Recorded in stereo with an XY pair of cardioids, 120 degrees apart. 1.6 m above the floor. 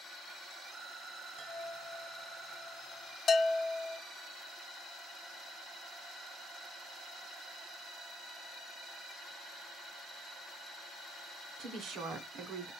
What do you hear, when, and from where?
1.4 s a chime: 65° right, 1.1 m
3.3 s a bell: 40° left, 0.5 m
11.6 s a woman speaking: 60° right, 1.0 m